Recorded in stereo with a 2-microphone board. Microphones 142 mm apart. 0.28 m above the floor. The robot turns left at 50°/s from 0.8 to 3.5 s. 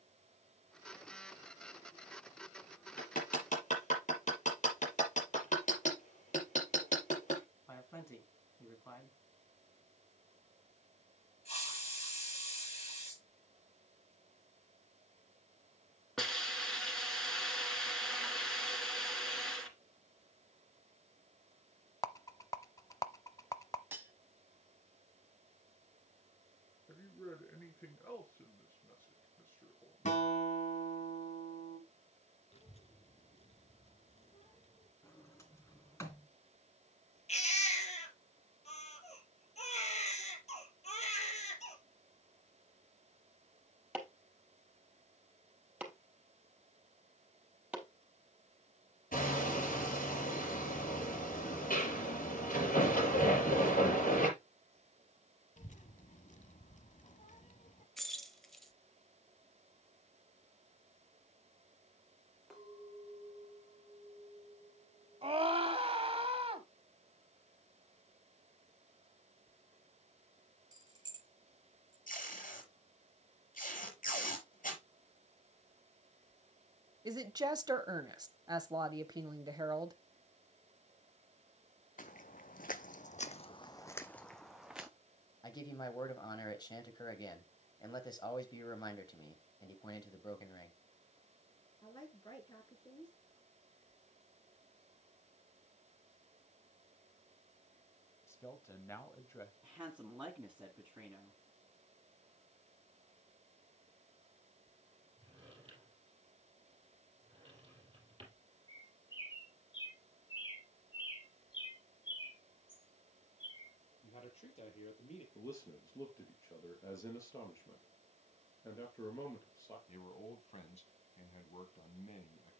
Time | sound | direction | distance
3.0 | hammering | 80° left | 6 m
7.7 | a man speaking | 20° left (ahead or behind) | 3 m
11.4 | a hiss | 50° left (ahead or behind) | 7 m
16.2 | a hiss | 5° left (ahead or behind) | 2.5 m
22.0 | a rattle | 25° left (ahead or behind) | 0.6 m
23.9 | cutlery clinking | 15° right (ahead or behind) | 1.2 m
26.9 | a man speaking | 15° left (ahead or behind) | 4 m
30.1 | a guitar | 55° left (ahead or behind) | 2 m
32.5 | a child speaking | 50° left (ahead or behind) | 2.5 m
35.0 | a sliding door | 20° left (ahead or behind) | 3 m
37.3 | a baby crying | 50° left (ahead or behind) | 3 m
43.9 | chopping | 10° right (ahead or behind) | 3.5 m
49.1 | hammering | 80° left | 7 m
55.6 | a child speaking | 60° left (ahead or behind) | 1.0 m
58.0 | keys jangling | centre (ahead or behind) | 1.0 m
62.5 | a clink | centre (ahead or behind) | 4 m
65.2 | a scream | 45° right (ahead or behind) | 1.9 m
70.7 | keys jangling | 30° right (ahead or behind) | 2 m
72.1 | tape being pulled | 75° left (ahead or behind) | 7 m
77.0 | a woman speaking | 30° right (ahead or behind) | 1.2 m
82.0 | footsteps | 70° left (ahead or behind) | 1.2 m
85.4 | a man speaking | 30° left (ahead or behind) | 1.9 m
91.8 | a woman speaking | 30° left (ahead or behind) | 4 m
98.3 | a man speaking | 20° left (ahead or behind) | 1.4 m
99.6 | a woman speaking | 5° right (ahead or behind) | 2.5 m
105.2 | a drawer | 35° right (ahead or behind) | 4 m
108.7 | a bird | 35° left (ahead or behind) | 7 m
114.0 | a man speaking | 50° left (ahead or behind) | 5 m
115.3 | a man speaking | 20° left (ahead or behind) | 5 m
119.9 | a man speaking | 50° left (ahead or behind) | 2 m